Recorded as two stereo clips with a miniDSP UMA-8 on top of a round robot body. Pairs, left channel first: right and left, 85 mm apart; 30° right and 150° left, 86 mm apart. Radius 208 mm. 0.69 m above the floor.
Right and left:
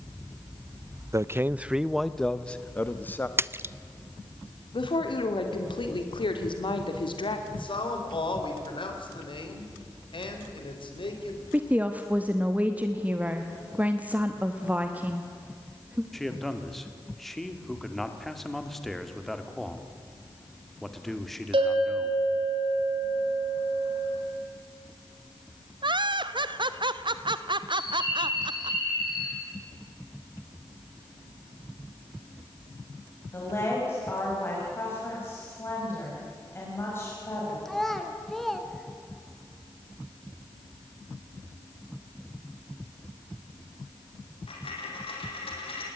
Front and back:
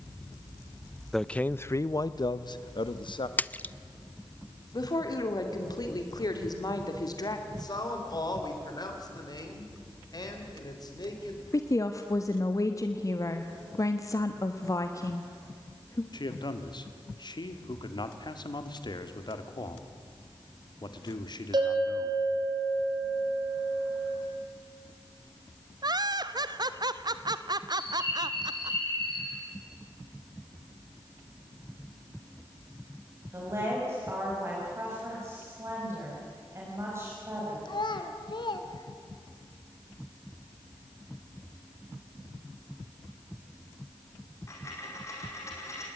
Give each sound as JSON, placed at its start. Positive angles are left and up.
{"t": 1.1, "sound": "a man speaking", "azimuth_deg": 55, "distance_m": 0.8}
{"t": 3.4, "sound": "a splash", "azimuth_deg": 35, "distance_m": 0.6}
{"t": 4.7, "sound": "a woman speaking", "azimuth_deg": -70, "distance_m": 2.5}
{"t": 7.5, "sound": "a man speaking", "azimuth_deg": -70, "distance_m": 4.0}
{"t": 11.5, "sound": "a woman speaking", "azimuth_deg": 20, "distance_m": 1.2}
{"t": 16.1, "sound": "a man speaking", "azimuth_deg": 0, "distance_m": 2.0}
{"t": 21.5, "sound": "a bell", "azimuth_deg": 110, "distance_m": 5.5}
{"t": 25.8, "sound": "laughter", "azimuth_deg": 115, "distance_m": 1.2}
{"t": 27.7, "sound": "a bird", "azimuth_deg": -55, "distance_m": 5.0}
{"t": 33.3, "sound": "a woman speaking", "azimuth_deg": -150, "distance_m": 6.0}
{"t": 37.6, "sound": "a child speaking", "azimuth_deg": -5, "distance_m": 2.5}
{"t": 44.5, "sound": "a dropped coin", "azimuth_deg": -90, "distance_m": 3.5}